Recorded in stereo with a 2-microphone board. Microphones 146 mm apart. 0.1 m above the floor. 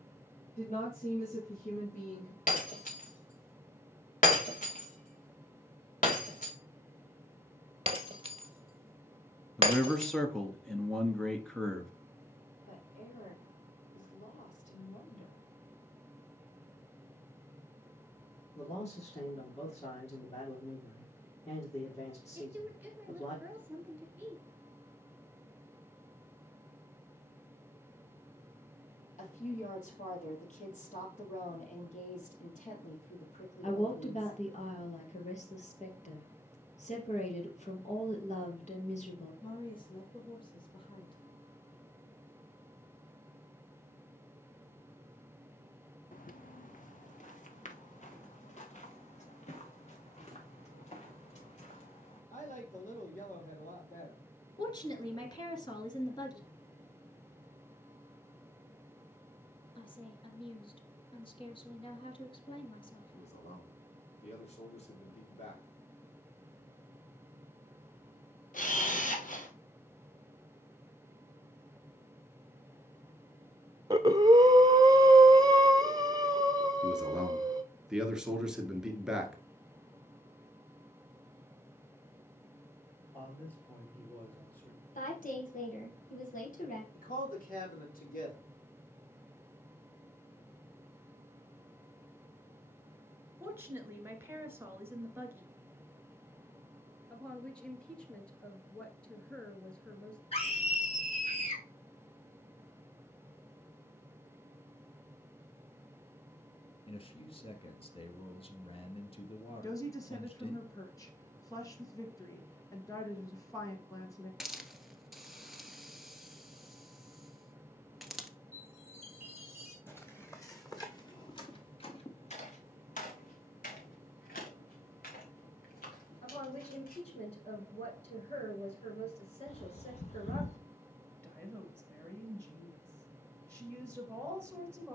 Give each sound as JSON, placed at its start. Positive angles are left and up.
{"t": 0.6, "sound": "a woman speaking", "side_deg": 65, "distance_m": 2.5}
{"t": 2.5, "sound": "breaking glass", "side_deg": 70, "distance_m": 3.0}
{"t": 7.9, "sound": "breaking glass", "side_deg": -40, "distance_m": 1.2}
{"t": 9.6, "sound": "a man speaking", "side_deg": 5, "distance_m": 1.1}
{"t": 12.7, "sound": "a woman speaking", "side_deg": 55, "distance_m": 4.5}
{"t": 18.6, "sound": "a man speaking", "side_deg": 45, "distance_m": 3.0}
{"t": 22.4, "sound": "a woman speaking", "side_deg": -10, "distance_m": 1.6}
{"t": 29.2, "sound": "a woman speaking", "side_deg": 60, "distance_m": 3.5}
{"t": 33.6, "sound": "a woman speaking", "side_deg": 55, "distance_m": 2.5}
{"t": 39.4, "sound": "a woman speaking", "side_deg": 35, "distance_m": 1.9}
{"t": 46.1, "sound": "footsteps", "side_deg": 65, "distance_m": 0.9}
{"t": 52.3, "sound": "a woman speaking", "side_deg": 60, "distance_m": 3.5}
{"t": 54.6, "sound": "a woman speaking", "side_deg": 30, "distance_m": 1.8}
{"t": 59.8, "sound": "a woman speaking", "side_deg": 35, "distance_m": 1.8}
{"t": 63.1, "sound": "a man speaking", "side_deg": 45, "distance_m": 3.0}
{"t": 68.5, "sound": "a camera shutter", "side_deg": 65, "distance_m": 1.6}
{"t": 73.9, "sound": "breathing", "side_deg": -25, "distance_m": 0.7}
{"t": 76.8, "sound": "a man speaking", "side_deg": -5, "distance_m": 1.4}
{"t": 83.1, "sound": "a man speaking", "side_deg": 15, "distance_m": 2.0}
{"t": 85.0, "sound": "a woman speaking", "side_deg": 65, "distance_m": 3.0}
{"t": 86.9, "sound": "a man speaking", "side_deg": 75, "distance_m": 4.5}
{"t": 93.4, "sound": "a woman speaking", "side_deg": -15, "distance_m": 1.4}
{"t": 97.1, "sound": "a woman speaking", "side_deg": 5, "distance_m": 1.6}
{"t": 100.3, "sound": "a scream", "side_deg": 45, "distance_m": 4.0}
{"t": 106.9, "sound": "a man speaking", "side_deg": 40, "distance_m": 1.5}
{"t": 109.6, "sound": "a woman speaking", "side_deg": 25, "distance_m": 1.6}
{"t": 114.4, "sound": "a hiss", "side_deg": 0, "distance_m": 0.9}
{"t": 118.5, "sound": "a chime", "side_deg": 45, "distance_m": 1.6}
{"t": 119.9, "sound": "footsteps", "side_deg": 15, "distance_m": 2.5}
{"t": 126.2, "sound": "a woman speaking", "side_deg": 45, "distance_m": 5.0}
{"t": 129.5, "sound": "a bird", "side_deg": 50, "distance_m": 0.8}
{"t": 131.2, "sound": "a woman speaking", "side_deg": 10, "distance_m": 2.5}